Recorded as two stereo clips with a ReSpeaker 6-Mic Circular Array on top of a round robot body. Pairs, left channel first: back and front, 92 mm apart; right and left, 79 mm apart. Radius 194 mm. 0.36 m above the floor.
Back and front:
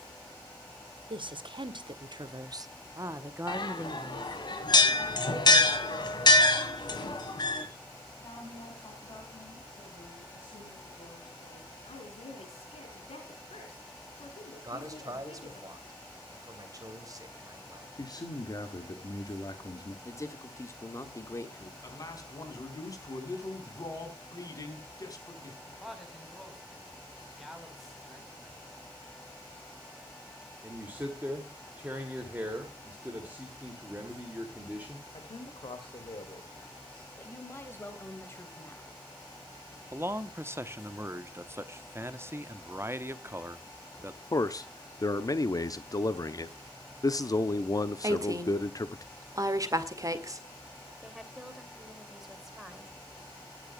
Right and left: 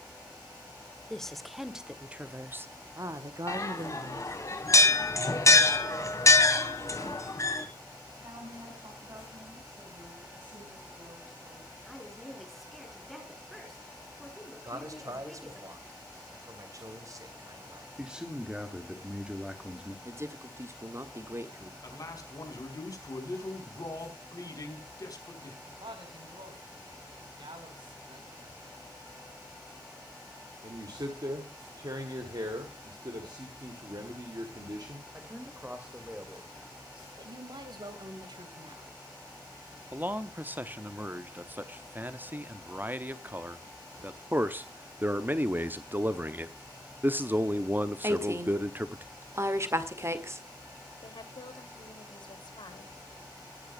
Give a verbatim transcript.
This is Kent that we traverse. Ah, the Garden of Eden. God has tried us with want. For my children's sake, I will. He soon gathered that Major Lackland's... The difficulties will not be great. At last one is reduced to a little, raw, bleeding, desperate... When you sit there, tearing your hair, instead of seeking to remedy your condition... I turned across the railroad. You might as well own the truth now. A long procession emerged of such fantasy and variety of color that... Of course, there are many ways of delivering it. This is only one of several eighteen. Good interpretations. Irish batter cakes. They had filled up communities with spies.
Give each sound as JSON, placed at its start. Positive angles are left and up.
{"t": 1.1, "sound": "a woman speaking", "azimuth_deg": -5, "distance_m": 1.6}
{"t": 3.5, "sound": "a bell", "azimuth_deg": -140, "distance_m": 2.0}
{"t": 8.2, "sound": "a woman speaking", "azimuth_deg": 130, "distance_m": 6.0}
{"t": 11.9, "sound": "a woman speaking", "azimuth_deg": 180, "distance_m": 5.0}
{"t": 14.6, "sound": "a man speaking", "azimuth_deg": 50, "distance_m": 3.0}
{"t": 18.0, "sound": "a man speaking", "azimuth_deg": 165, "distance_m": 1.9}
{"t": 20.1, "sound": "a man speaking", "azimuth_deg": 135, "distance_m": 1.9}
{"t": 21.8, "sound": "a man speaking", "azimuth_deg": -130, "distance_m": 4.5}
{"t": 25.6, "sound": "a man speaking", "azimuth_deg": 90, "distance_m": 4.5}
{"t": 30.6, "sound": "a man speaking", "azimuth_deg": 70, "distance_m": 2.5}
{"t": 35.1, "sound": "a man speaking", "azimuth_deg": 160, "distance_m": 2.5}
{"t": 37.2, "sound": "a woman speaking", "azimuth_deg": 115, "distance_m": 2.5}
{"t": 39.9, "sound": "a man speaking", "azimuth_deg": 40, "distance_m": 1.3}
{"t": 44.3, "sound": "a man speaking", "azimuth_deg": 150, "distance_m": 1.1}
{"t": 48.0, "sound": "a woman speaking", "azimuth_deg": 45, "distance_m": 2.0}
{"t": 51.0, "sound": "a woman speaking", "azimuth_deg": -85, "distance_m": 2.5}